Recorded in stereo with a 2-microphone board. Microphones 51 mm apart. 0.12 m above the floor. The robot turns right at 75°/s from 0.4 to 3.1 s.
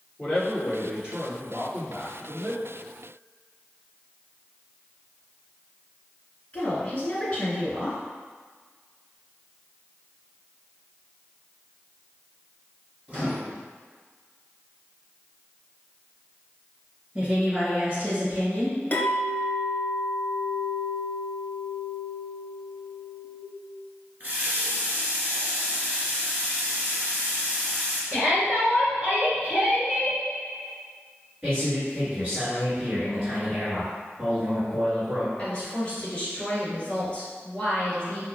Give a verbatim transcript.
Whatever way they turned brought them back to the middle. Gimel, he's never turned you off. If anybody asked his opinion, ten dollars? Are you kidding me? A suited figure suddenly appeared in the tiny airlock, holding a coil of rope. I was forced to destroy the results. Why does he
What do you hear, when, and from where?
0.2 s a man speaking: 150° left, 1.7 m; by 2.6 s 45° right, 1.7 m
6.5 s a woman speaking: 20° left (ahead or behind), 1.5 m
13.1 s a microwave: 25° right (ahead or behind), 2.0 m
17.1 s a woman speaking: 25° right (ahead or behind), 1.3 m
18.9 s a clink: 35° left (ahead or behind), 1.2 m
24.2 s a running tap: 35° right (ahead or behind), 1.0 m
28.1 s a shout: 35° right (ahead or behind), 1.5 m
31.4 s a man speaking: 20° right (ahead or behind), 1.9 m
35.4 s a woman speaking: 20° left (ahead or behind), 1.5 m